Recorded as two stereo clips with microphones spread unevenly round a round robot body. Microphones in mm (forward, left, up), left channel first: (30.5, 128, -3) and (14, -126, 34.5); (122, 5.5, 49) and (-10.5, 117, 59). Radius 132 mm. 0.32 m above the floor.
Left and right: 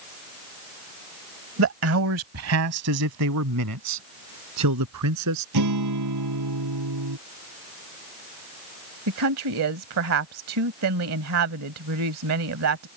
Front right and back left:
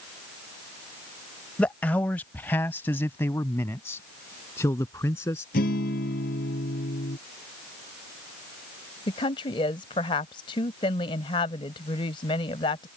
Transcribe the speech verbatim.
The hours passed as if they were minutes, till the princess... The country is, perhaps, too thinly inhabited to produce many of that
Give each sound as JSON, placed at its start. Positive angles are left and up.
{"t": 1.6, "sound": "a man speaking", "azimuth_deg": -120}
{"t": 5.5, "sound": "a guitar", "azimuth_deg": -85}
{"t": 9.1, "sound": "a woman speaking", "azimuth_deg": -95}